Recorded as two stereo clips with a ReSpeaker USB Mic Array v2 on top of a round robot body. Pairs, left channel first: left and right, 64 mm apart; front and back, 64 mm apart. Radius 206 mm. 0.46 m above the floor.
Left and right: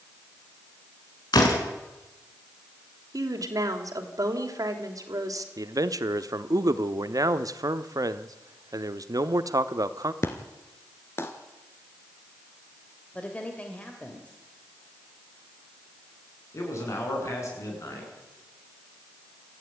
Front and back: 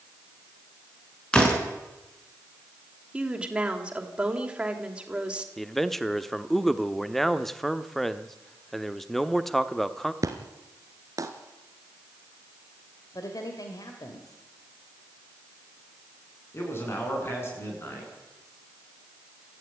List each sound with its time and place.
1.3 s a door slam: 75° left, 4.5 m
3.1 s a woman speaking: 105° right, 3 m
5.6 s a man speaking: 90° right, 1.3 m
10.2 s an explosion: 140° left, 1.6 m
13.1 s a woman speaking: 20° left, 2.5 m
16.5 s a man speaking: 50° left, 8.5 m